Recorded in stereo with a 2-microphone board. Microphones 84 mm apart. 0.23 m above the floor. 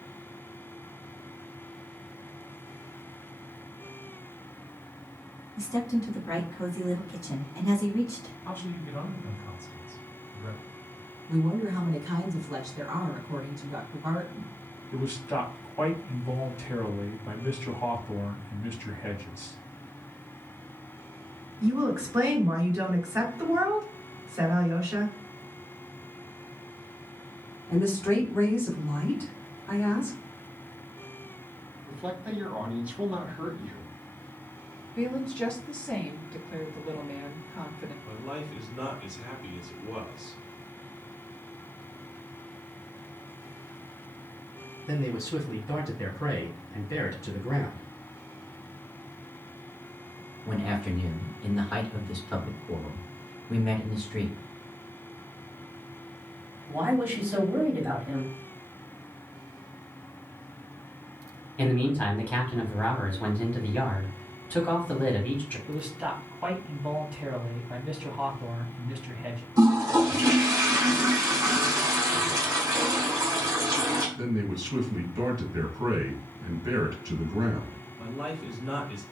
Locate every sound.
5.6 s a woman speaking: 40° left (ahead or behind), 1.4 m
8.4 s a man speaking: 25° left (ahead or behind), 1.4 m
11.3 s a woman speaking: 45° right (ahead or behind), 1.4 m
14.9 s a man speaking: 30° left (ahead or behind), 1.1 m
21.6 s a woman speaking: 40° right (ahead or behind), 1.5 m
27.7 s a woman speaking: 30° left (ahead or behind), 1.0 m
31.9 s a man speaking: 20° right (ahead or behind), 1.1 m
35.0 s a woman speaking: 15° left (ahead or behind), 1.0 m
38.0 s a man speaking: centre (ahead or behind), 1.4 m
44.9 s a man speaking: 40° left (ahead or behind), 1.4 m
50.5 s a man speaking: 10° left (ahead or behind), 1.2 m
56.7 s a woman speaking: 25° right (ahead or behind), 1.4 m
61.6 s a man speaking: 20° left (ahead or behind), 1.0 m
65.7 s a man speaking: 15° right (ahead or behind), 1.2 m
69.6 s a toilet flushing: 45° right (ahead or behind), 1.5 m
74.2 s a man speaking: 50° right (ahead or behind), 1.7 m
78.0 s a man speaking: 10° left (ahead or behind), 1.2 m